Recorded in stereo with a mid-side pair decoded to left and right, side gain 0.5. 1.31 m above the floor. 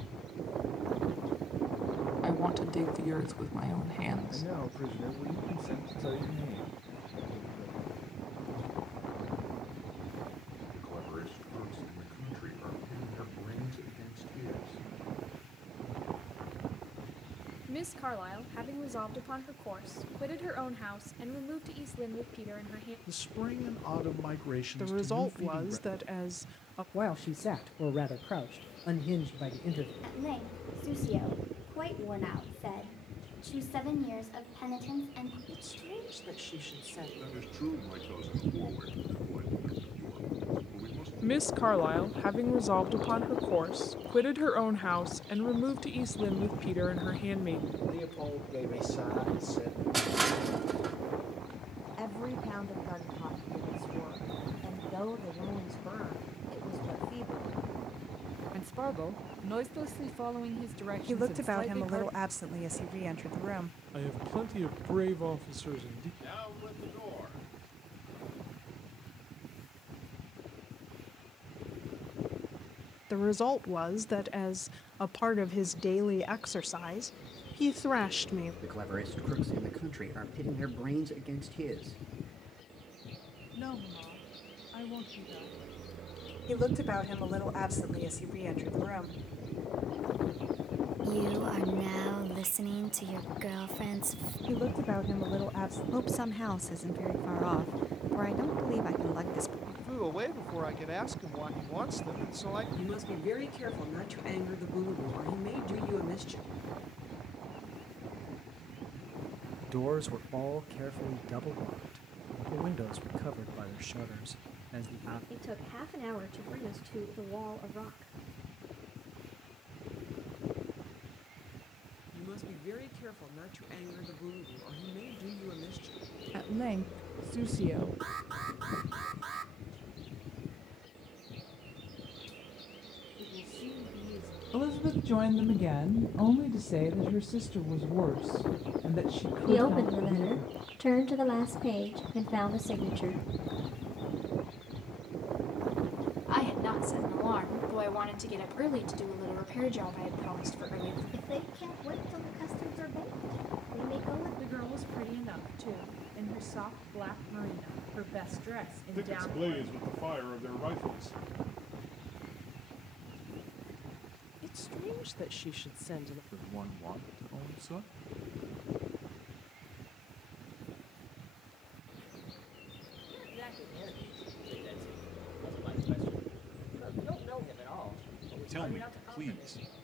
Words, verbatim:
I want to dig the earth with my own hands. And now, prisoner, will you consent to tell your name? The cleverest crooks in the country are pitting their brains against his. Miss Carlyle, having resolved upon her course, quitted her own house and removed to East Lynne with Peter in her hand. The spring and autumn migrations. The result was that as a while she sat, or rather crouched, unhinged by the interview. Lynne, Soussio, quite worn out, said, "Choose seven years of penitence and..." It's strange that she should say. That is true, my cousin Warwick, Miss Carlyle, having resolved upon her course, quitted her own house and removed to East Lynne with Peter and her handmaiden. Leopold gave a sigh and said, "Every pound of gunpowder did its work, and though the ruins burned, it was but feeble." And Spargo, noiselessly following his directions, he looked about him a little absently as he re-entered the room. I have plenty of brave officers indeed. Down with the door. The result was that as a part of his daily exercise, he thrashed me. The cleverest crooks in the country are pitting their brains against his. No, Mama, I won't do that. He looked about him a little absently as he re-entered the room. You are now listening to your girlfriend's... He looked about him a little absently. Hope some house isn't very far off, for I don't believe I can lug this... He flew away before I could ask him why he wants them, and so I... You must be very careful not to anger the Boolooroo, or he may do you a mischief. Doors were all carefully double-locked. The windows were covered by their shutters. As the it took half an hour to bring us to the wall of rock. You must be very careful not to anger the Boolooroo, or he may do you a mischief. At length, Soussio. Elizabeth joined them again, only to say that her sister was worse, and that she could He opened the letter, turned to the last page, and found a signature. I had not set an alarm, though I wanted to get up early to do a little repair job I had promised for earlier. If they can't wait till the customs are baked, we may go with... The girl was pretty enough, too, in her soft black merino, her best dress in down... Thickets blaze with the fire of their rifles. It's strange that she should send an... Would one want to own son? Tell me, please.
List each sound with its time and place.
2.2 s a woman speaking: 5° left, 3.5 m
4.3 s a man speaking: 45° left, 1.5 m
10.7 s a man speaking: 50° left, 4 m
17.7 s a woman speaking: straight ahead, 2 m
23.1 s a man speaking: 60° left, 0.9 m
24.8 s a woman speaking: 10° right, 0.7 m
26.9 s a man speaking: 45° left, 0.7 m
30.0 s a woman speaking: 60° left, 4 m
35.5 s a woman speaking: 20° left, 4.5 m
37.2 s a man speaking: 25° right, 2.5 m
41.2 s a woman speaking: 30° left, 0.6 m
47.9 s a man speaking: 20° left, 3.5 m
49.9 s crushing: 25° right, 2.5 m
52.0 s a woman speaking: 15° left, 1.4 m
58.5 s a man speaking: 35° right, 0.8 m
61.1 s a woman speaking: 35° right, 0.6 m
63.9 s a man speaking: 35° right, 1.0 m
66.2 s a man speaking: 55° left, 3.5 m
73.1 s a woman speaking: 30° left, 0.5 m
78.6 s a man speaking: 20° right, 1.7 m
83.5 s a woman speaking: 65° left, 1.0 m
86.5 s a woman speaking: 35° left, 4 m
91.0 s a woman speaking: 50° right, 0.7 m
94.5 s a woman speaking: 25° left, 0.6 m
95.9 s a woman speaking: 5° left, 0.6 m
99.7 s a man speaking: 10° right, 0.6 m
102.8 s a woman speaking: 55° left, 3 m
109.6 s a man speaking: 55° right, 1.2 m
115.3 s a woman speaking: 15° right, 1.7 m
122.1 s a woman speaking: 45° left, 1.1 m
126.3 s a woman speaking: 30° right, 0.9 m
128.0 s an alarm: 50° right, 2 m
133.2 s a woman speaking: 70° left, 1.9 m
134.5 s a woman speaking: 40° left, 1.2 m
139.5 s a woman speaking: 20° left, 3 m
146.3 s a woman speaking: 65° left, 3.5 m
151.1 s a woman speaking: 45° left, 3 m
154.4 s a woman speaking: 60° right, 1.9 m
158.9 s a man speaking: 20° left, 1.8 m
164.4 s a woman speaking: 55° left, 0.6 m
166.3 s a man speaking: 50° right, 1.8 m
173.1 s a man speaking: 60° left, 4 m
178.5 s a man speaking: 30° right, 1.9 m